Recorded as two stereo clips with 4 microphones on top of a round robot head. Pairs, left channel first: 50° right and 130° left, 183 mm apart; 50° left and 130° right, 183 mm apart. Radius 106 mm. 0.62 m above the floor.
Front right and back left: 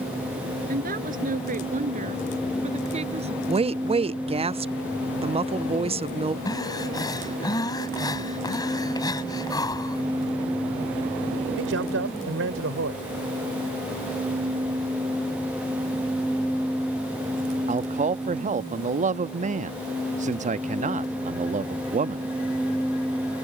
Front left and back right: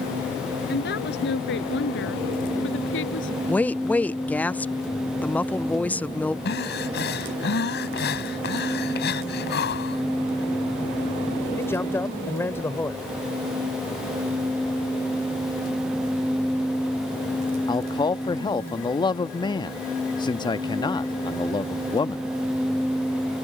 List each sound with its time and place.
0.7 s a woman speaking: 85° left; by 3.4 s 70° left
3.5 s a woman speaking: 125° left
6.5 s breathing: 20° left
11.6 s a man speaking: 130° left
17.7 s a man speaking: 110° left